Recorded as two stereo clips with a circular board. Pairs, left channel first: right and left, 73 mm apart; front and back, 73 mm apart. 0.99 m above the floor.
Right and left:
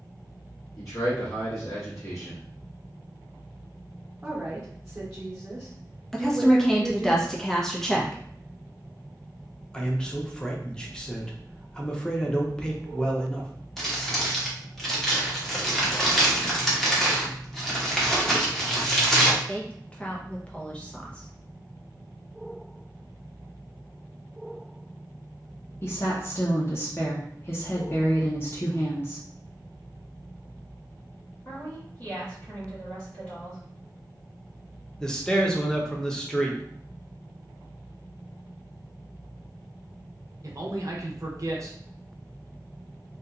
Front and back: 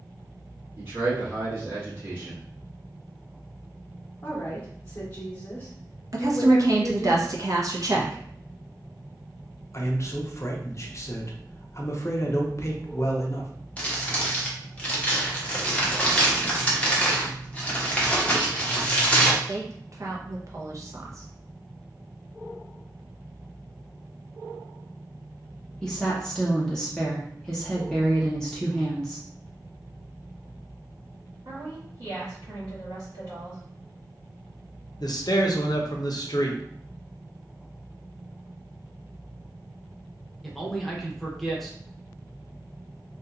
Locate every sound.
0.8 s a man speaking: 125° right, 1.3 m
4.2 s a woman speaking: 30° left, 0.9 m
6.1 s a woman speaking: 170° right, 0.6 m
9.7 s a man speaking: 15° right, 0.5 m
13.8 s crumpling: 5° right, 0.8 m
19.5 s a woman speaking: 160° right, 0.6 m
25.8 s a woman speaking: 75° right, 0.5 m
31.4 s a woman speaking: 150° right, 1.7 m
35.0 s a man speaking: 10° right, 0.6 m
40.4 s a man speaking: 90° left, 0.7 m